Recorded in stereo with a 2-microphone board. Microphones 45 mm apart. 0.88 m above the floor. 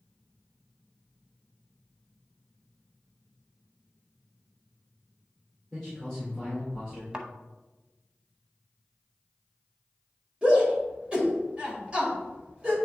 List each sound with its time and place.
5.7 s a man speaking: 10° right (ahead or behind), 2.5 m
7.1 s a thud: 25° right (ahead or behind), 0.8 m
10.4 s a shout: 25° right (ahead or behind), 3 m